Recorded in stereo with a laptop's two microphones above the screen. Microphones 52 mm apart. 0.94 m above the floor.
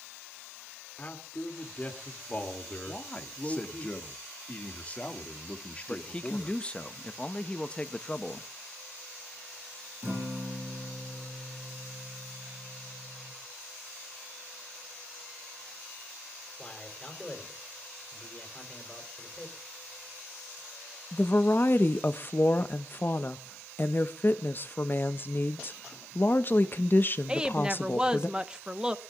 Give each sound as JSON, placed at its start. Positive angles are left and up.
{"t": 1.0, "sound": "a man speaking", "side_deg": 30, "distance_m": 2.0}
{"t": 2.9, "sound": "a man speaking", "side_deg": 25, "distance_m": 1.9}
{"t": 5.9, "sound": "a man speaking", "side_deg": 20, "distance_m": 0.6}
{"t": 10.0, "sound": "a guitar", "side_deg": -45, "distance_m": 4.5}
{"t": 16.6, "sound": "a man speaking", "side_deg": 10, "distance_m": 3.0}
{"t": 21.1, "sound": "a woman speaking", "side_deg": 40, "distance_m": 0.9}
{"t": 27.3, "sound": "a woman speaking", "side_deg": -15, "distance_m": 0.9}